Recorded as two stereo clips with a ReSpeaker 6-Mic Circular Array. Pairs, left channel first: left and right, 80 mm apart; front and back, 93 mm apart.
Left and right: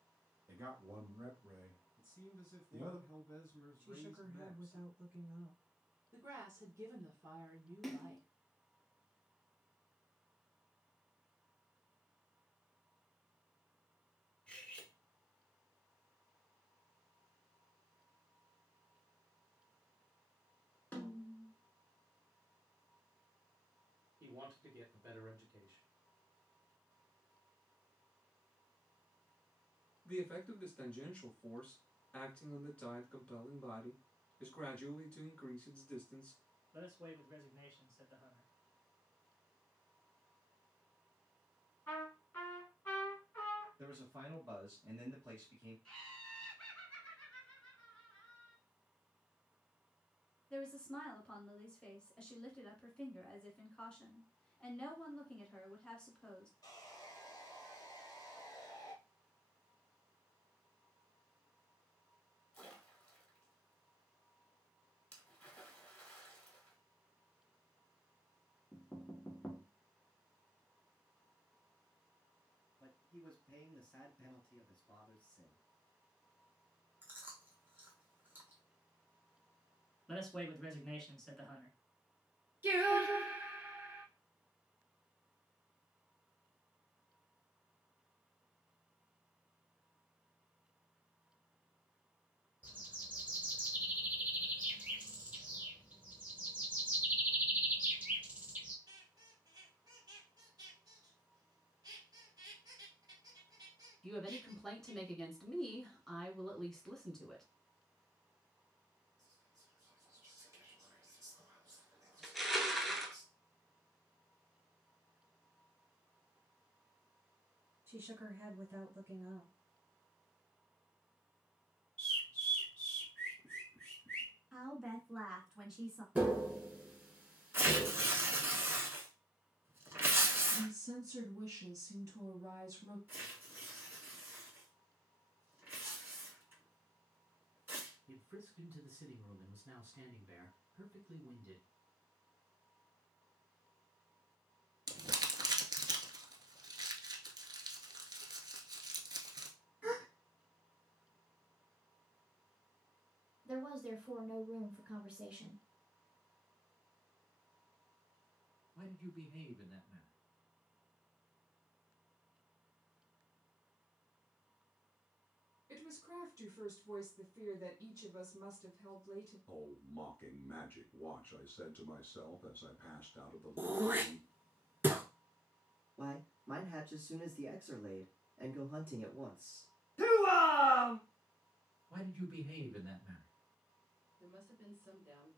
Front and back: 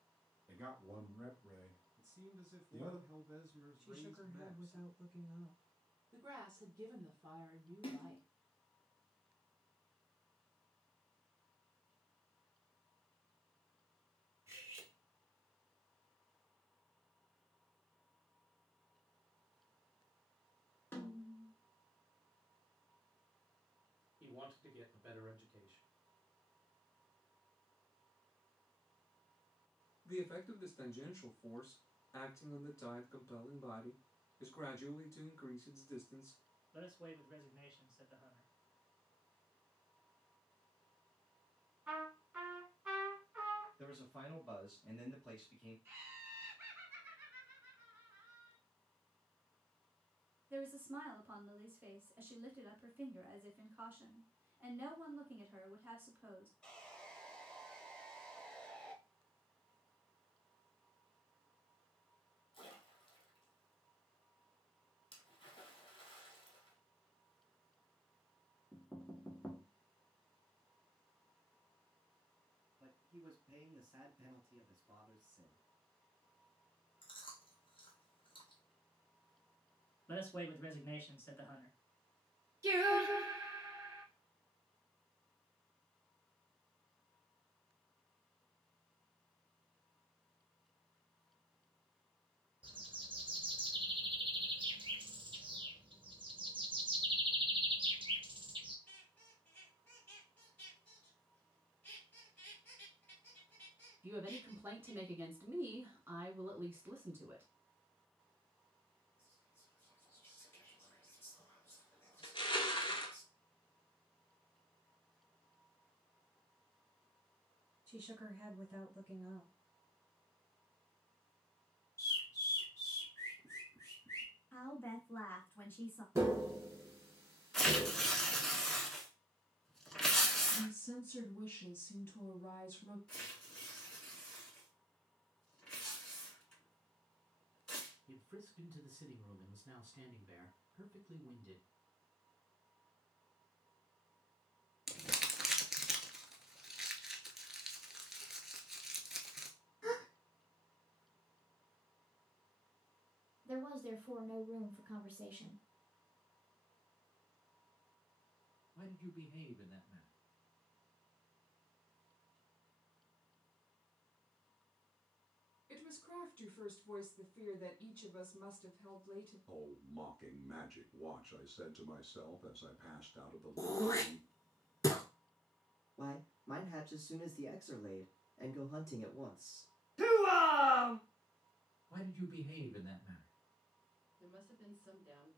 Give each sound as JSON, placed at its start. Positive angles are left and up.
{"t": 0.5, "sound": "a man speaking", "azimuth_deg": -120, "distance_m": 1.7}
{"t": 2.0, "sound": "a man speaking", "azimuth_deg": 120, "distance_m": 1.4}
{"t": 3.8, "sound": "a woman speaking", "azimuth_deg": -100, "distance_m": 1.1}
{"t": 6.1, "sound": "a woman speaking", "azimuth_deg": -135, "distance_m": 1.6}
{"t": 7.8, "sound": "a splash", "azimuth_deg": 0, "distance_m": 0.5}
{"t": 14.5, "sound": "cutlery clinking", "azimuth_deg": 155, "distance_m": 0.8}
{"t": 20.9, "sound": "a snare drum", "azimuth_deg": 45, "distance_m": 0.9}
{"t": 24.2, "sound": "a man speaking", "azimuth_deg": -115, "distance_m": 1.4}
{"t": 30.1, "sound": "a man speaking", "azimuth_deg": 25, "distance_m": 1.4}
{"t": 36.7, "sound": "a man speaking", "azimuth_deg": -110, "distance_m": 1.4}
{"t": 41.9, "sound": "a trumpet", "azimuth_deg": 110, "distance_m": 1.8}
{"t": 43.8, "sound": "a man speaking", "azimuth_deg": -80, "distance_m": 1.2}
{"t": 45.9, "sound": "laughter", "azimuth_deg": 155, "distance_m": 1.3}
{"t": 50.5, "sound": "a woman speaking", "azimuth_deg": 150, "distance_m": 1.1}
{"t": 56.6, "sound": "sawing", "azimuth_deg": 80, "distance_m": 0.9}
{"t": 62.5, "sound": "a splash", "azimuth_deg": 15, "distance_m": 1.5}
{"t": 68.7, "sound": "knocking", "azimuth_deg": 55, "distance_m": 0.7}
{"t": 72.8, "sound": "a man speaking", "azimuth_deg": 150, "distance_m": 1.2}
{"t": 77.0, "sound": "chewing", "azimuth_deg": -25, "distance_m": 1.1}
{"t": 80.1, "sound": "a man speaking", "azimuth_deg": 15, "distance_m": 1.1}
{"t": 82.6, "sound": "singing", "azimuth_deg": -140, "distance_m": 1.7}
{"t": 92.6, "sound": "a bird", "azimuth_deg": -155, "distance_m": 0.7}
{"t": 98.9, "sound": "a squeak", "azimuth_deg": -65, "distance_m": 1.8}
{"t": 104.0, "sound": "a woman speaking", "azimuth_deg": 170, "distance_m": 1.1}
{"t": 109.2, "sound": "whispering", "azimuth_deg": -60, "distance_m": 2.0}
{"t": 112.2, "sound": "crushing", "azimuth_deg": 0, "distance_m": 0.5}
{"t": 117.9, "sound": "a woman speaking", "azimuth_deg": -125, "distance_m": 1.9}
{"t": 122.0, "sound": "a bird", "azimuth_deg": 20, "distance_m": 1.5}
{"t": 124.5, "sound": "a woman speaking", "azimuth_deg": -15, "distance_m": 1.1}
{"t": 126.2, "sound": "tapping", "azimuth_deg": -145, "distance_m": 1.0}
{"t": 127.5, "sound": "tearing paper", "azimuth_deg": -80, "distance_m": 0.6}
{"t": 130.5, "sound": "a woman speaking", "azimuth_deg": -60, "distance_m": 2.5}
{"t": 133.1, "sound": "tearing paper", "azimuth_deg": -70, "distance_m": 1.7}
{"t": 138.1, "sound": "a man speaking", "azimuth_deg": -130, "distance_m": 2.0}
{"t": 144.9, "sound": "crumpling", "azimuth_deg": -95, "distance_m": 0.5}
{"t": 149.8, "sound": "a gasp", "azimuth_deg": -70, "distance_m": 1.6}
{"t": 153.4, "sound": "a woman speaking", "azimuth_deg": -140, "distance_m": 1.2}
{"t": 158.8, "sound": "a man speaking", "azimuth_deg": 5, "distance_m": 1.3}
{"t": 165.7, "sound": "a woman speaking", "azimuth_deg": -70, "distance_m": 2.5}
{"t": 169.5, "sound": "a man speaking", "azimuth_deg": 90, "distance_m": 1.4}
{"t": 173.6, "sound": "throat clearing", "azimuth_deg": -35, "distance_m": 0.5}
{"t": 176.0, "sound": "a man speaking", "azimuth_deg": -35, "distance_m": 2.0}
{"t": 180.0, "sound": "a shout", "azimuth_deg": 90, "distance_m": 1.3}
{"t": 181.9, "sound": "a man speaking", "azimuth_deg": -25, "distance_m": 1.9}
{"t": 184.2, "sound": "a woman speaking", "azimuth_deg": -120, "distance_m": 1.6}